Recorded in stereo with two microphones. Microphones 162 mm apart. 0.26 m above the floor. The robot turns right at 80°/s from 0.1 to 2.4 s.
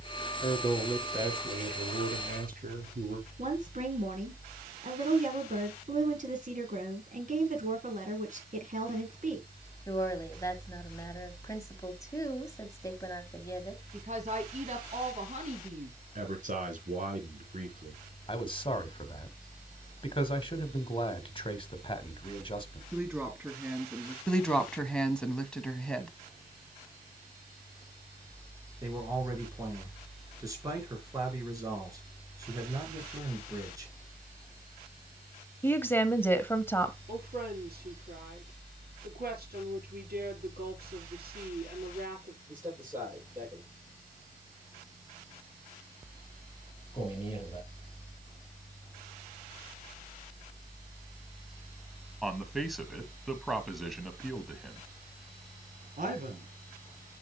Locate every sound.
0.4 s a man speaking: 140° left, 4.5 m; by 3.3 s 60° right, 4.5 m
3.4 s a woman speaking: 50° right (ahead or behind), 3 m
9.9 s a woman speaking: 20° left (ahead or behind), 1.9 m
13.9 s a woman speaking: 50° right (ahead or behind), 2.5 m
16.1 s a man speaking: 55° right (ahead or behind), 3.5 m
18.3 s a man speaking: 35° left (ahead or behind), 1.4 m
22.9 s a woman speaking: 10° right (ahead or behind), 2.5 m
24.3 s a woman speaking: 5° left (ahead or behind), 1.4 m
28.8 s a man speaking: 20° right (ahead or behind), 4.5 m
35.6 s a woman speaking: 15° left (ahead or behind), 1.1 m
37.1 s a woman speaking: 70° right (ahead or behind), 6 m
42.5 s a man speaking: 15° right (ahead or behind), 7.5 m
46.9 s a man speaking: 30° left (ahead or behind), 4 m
52.2 s a man speaking: centre (ahead or behind), 1.5 m
56.0 s a man speaking: 60° right (ahead or behind), 3.5 m